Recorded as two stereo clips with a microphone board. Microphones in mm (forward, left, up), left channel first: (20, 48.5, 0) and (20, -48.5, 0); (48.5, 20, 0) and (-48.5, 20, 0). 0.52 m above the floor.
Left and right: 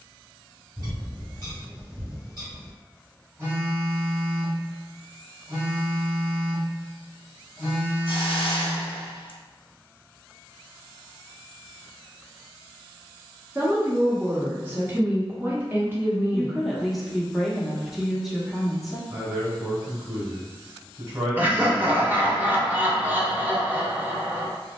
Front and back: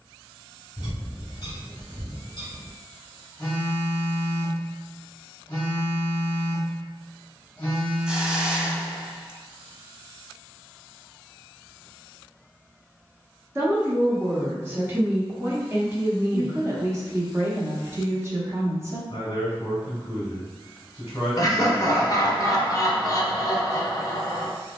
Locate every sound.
0.8 s a bird: 45° right, 1.4 m
3.4 s a phone buzzing: 45° right, 1.2 m
8.1 s a hiss: 100° left, 0.6 m
13.6 s a woman speaking: 135° right, 1.0 m
16.3 s a woman speaking: straight behind, 0.7 m
19.1 s a man speaking: 40° right, 1.5 m
21.4 s laughter: 30° right, 0.8 m